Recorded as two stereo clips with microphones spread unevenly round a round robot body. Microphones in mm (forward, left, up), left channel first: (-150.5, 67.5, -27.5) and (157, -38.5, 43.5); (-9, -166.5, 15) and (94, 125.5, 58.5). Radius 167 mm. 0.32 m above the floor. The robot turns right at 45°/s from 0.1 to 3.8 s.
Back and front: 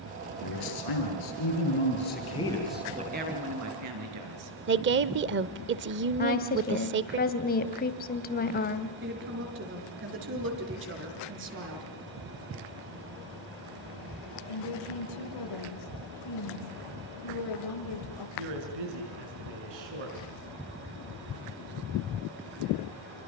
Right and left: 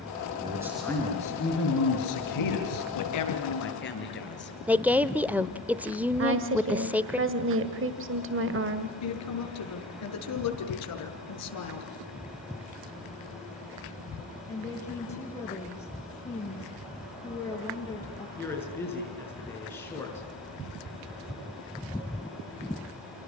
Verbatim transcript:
There is silence even among the cicadas. That's what everyone in my family does. They gave the oak its union with here. the sacred... Presently it creeps into my arm. He had come up to them, and the two looked at each other and smiled. And then came two brothers, queens, who were wondered... You're as busy as the day is short.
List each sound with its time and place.
0.4 s a man speaking: 145° left, 6 m; by 2.8 s 105° right, 6 m
2.9 s a woman speaking: 95° right, 7 m; by 4.6 s 55° right, 7 m
4.7 s a woman speaking: 30° right, 0.9 m
6.2 s a woman speaking: 120° left, 1.6 m
9.0 s a woman speaking: 80° right, 6 m
14.5 s a woman speaking: 170° left, 7.5 m
18.4 s a man speaking: 30° right, 5.5 m